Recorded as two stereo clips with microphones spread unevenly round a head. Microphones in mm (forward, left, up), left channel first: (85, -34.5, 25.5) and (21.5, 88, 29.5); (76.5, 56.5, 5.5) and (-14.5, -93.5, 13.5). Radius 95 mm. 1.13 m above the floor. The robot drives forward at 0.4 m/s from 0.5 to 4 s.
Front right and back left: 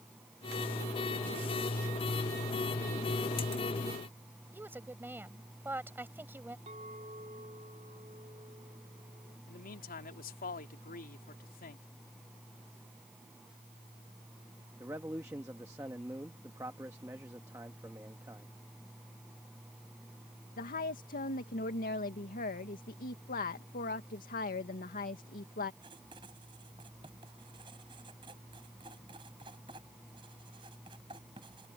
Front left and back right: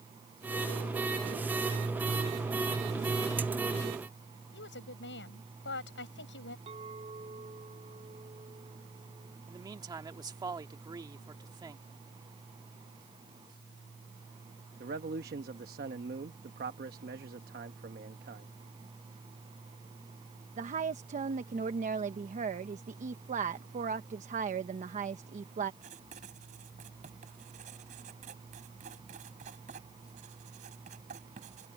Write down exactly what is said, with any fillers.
He was a good man, but I think he went... In the meantime, it was folly to grieve or to think. The revolutions of the sun and moon, the properest measures of time for mankind. The highest tone that can ordinarily be heard is the E flat, four octaves higher than the highest E flat.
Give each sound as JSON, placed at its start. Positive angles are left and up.
{"t": 4.5, "sound": "a woman speaking", "azimuth_deg": 40}
{"t": 6.7, "sound": "a clink", "azimuth_deg": 175}
{"t": 9.5, "sound": "a man speaking", "azimuth_deg": -55}
{"t": 14.8, "sound": "a man speaking", "azimuth_deg": -165}
{"t": 20.6, "sound": "a woman speaking", "azimuth_deg": -75}
{"t": 25.8, "sound": "writing", "azimuth_deg": -175}